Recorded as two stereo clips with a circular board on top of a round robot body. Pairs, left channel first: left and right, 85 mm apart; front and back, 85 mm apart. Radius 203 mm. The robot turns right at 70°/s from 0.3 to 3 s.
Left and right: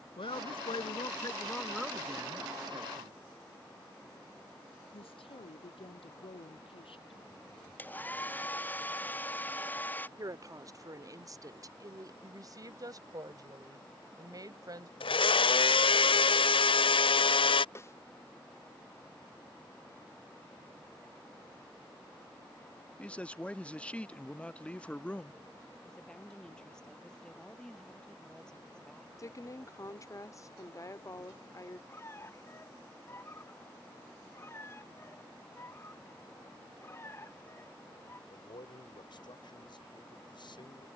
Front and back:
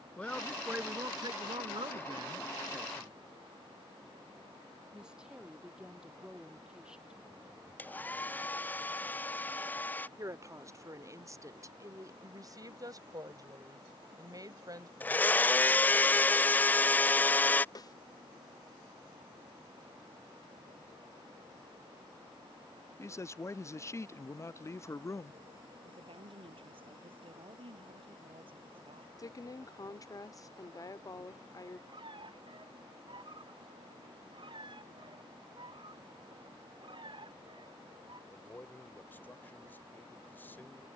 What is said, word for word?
Well, this way we won't take the wrong road again. Miss Terry began to grow impatient. Kira paused for an instant. He received us cordially and made friends with us. She's as white as a sheet and will not leave her room. His abandonment was focused with all the inhabited worlds of his back. Sickening contrasts and diabolic irony. Avoiding the obstructions, we could pursue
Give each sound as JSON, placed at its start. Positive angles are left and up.
{"t": 0.2, "sound": "a man speaking", "azimuth_deg": 75}
{"t": 4.9, "sound": "a woman speaking", "azimuth_deg": 100}
{"t": 7.8, "sound": "a hair dryer", "azimuth_deg": 45}
{"t": 10.2, "sound": "a woman speaking", "azimuth_deg": -135}
{"t": 12.2, "sound": "a woman speaking", "azimuth_deg": -135}
{"t": 15.0, "sound": "a blender", "azimuth_deg": 70}
{"t": 17.8, "sound": "a snare drum", "azimuth_deg": 35}
{"t": 23.0, "sound": "a man speaking", "azimuth_deg": 25}
{"t": 25.9, "sound": "a woman speaking", "azimuth_deg": 170}
{"t": 29.2, "sound": "a woman speaking", "azimuth_deg": 40}
{"t": 31.9, "sound": "a squeak", "azimuth_deg": 155}
{"t": 38.3, "sound": "a man speaking", "azimuth_deg": 65}